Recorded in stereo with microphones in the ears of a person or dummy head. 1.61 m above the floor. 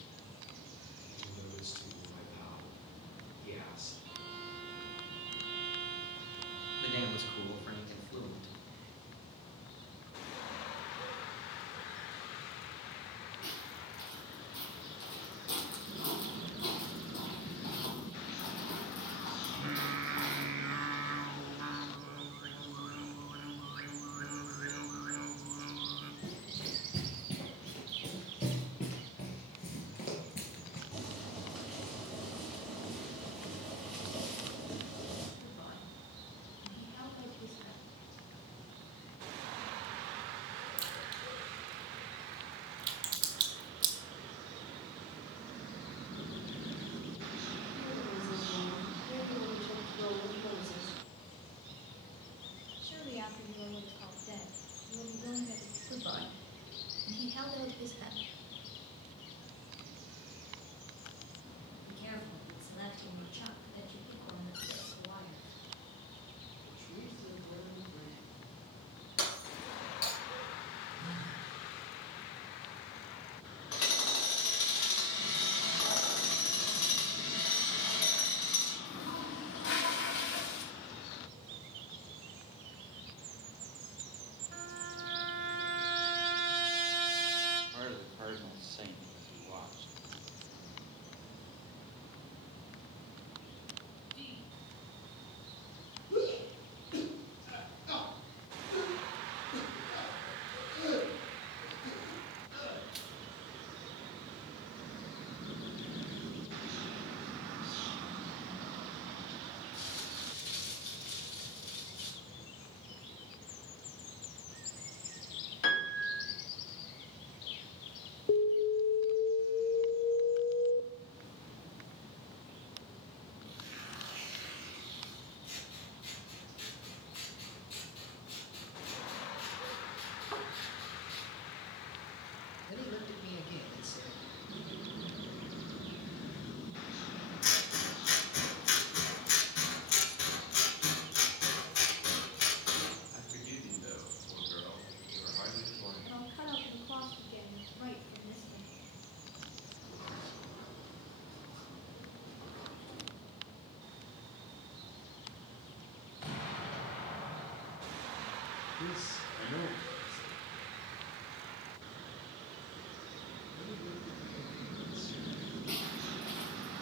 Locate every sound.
1.1 s a man speaking: 60° left (ahead or behind), 5.5 m
4.0 s a violin: 30° right (ahead or behind), 1.8 m
6.8 s a man speaking: 75° left (ahead or behind), 1.8 m
13.4 s footsteps: 45° left (ahead or behind), 3.5 m; by 20.4 s 40° left (ahead or behind), 5 m
19.4 s singing: 80° right, 0.9 m
26.2 s running footsteps: 25° left (ahead or behind), 3.5 m; by 30.8 s 40° left (ahead or behind), 1.9 m
30.9 s boiling: centre (ahead or behind), 4 m
35.4 s a woman speaking: 55° left (ahead or behind), 1.6 m
40.8 s a crack: 25° right (ahead or behind), 1.2 m
47.8 s a woman speaking: 45° left (ahead or behind), 5 m
52.8 s a woman speaking: 20° left (ahead or behind), 1.9 m
55.9 s a woman speaking: 55° right (ahead or behind), 1.2 m
61.9 s a woman speaking: 60° left (ahead or behind), 3.5 m
64.5 s a cupboard door: 75° left (ahead or behind), 1.2 m
66.7 s a woman speaking: 80° left, 2 m
69.2 s breaking glass: 60° left (ahead or behind), 3 m
71.0 s a phone buzzing: 45° left (ahead or behind), 3 m
73.7 s hammering: 75° left (ahead or behind), 1.6 m
78.8 s a toilet flushing: 65° left (ahead or behind), 0.9 m
84.5 s a trumpet: 40° right (ahead or behind), 1.5 m
87.7 s a man speaking: 25° right (ahead or behind), 1.0 m
94.1 s a woman speaking: 5° left (ahead or behind), 2.5 m
96.1 s a shout: 55° left (ahead or behind), 3.5 m
102.9 s crushing: 5° right (ahead or behind), 0.5 m
109.7 s crumpling: 60° left (ahead or behind), 5.5 m
115.6 s a piano: 65° left (ahead or behind), 2 m
118.3 s an alarm: 60° left (ahead or behind), 0.5 m
123.5 s tearing paper: 20° right (ahead or behind), 3.5 m
125.4 s scissors: 35° left (ahead or behind), 1.8 m
130.3 s a thud: 5° left (ahead or behind), 2.5 m
132.7 s a man speaking: 55° left (ahead or behind), 0.9 m
137.4 s scissors: 65° left (ahead or behind), 0.8 m
143.1 s a man speaking: 55° left (ahead or behind), 2.5 m
146.1 s a woman speaking: 75° left (ahead or behind), 0.8 m
149.7 s a sliding door: 35° left (ahead or behind), 5.5 m
156.2 s an explosion: 35° left (ahead or behind), 1.7 m
158.8 s a man speaking: 60° left (ahead or behind), 1.0 m
163.5 s a man speaking: 45° left (ahead or behind), 5 m
165.7 s footsteps: 20° left (ahead or behind), 3.5 m; by 166.8 s 25° left (ahead or behind), 4 m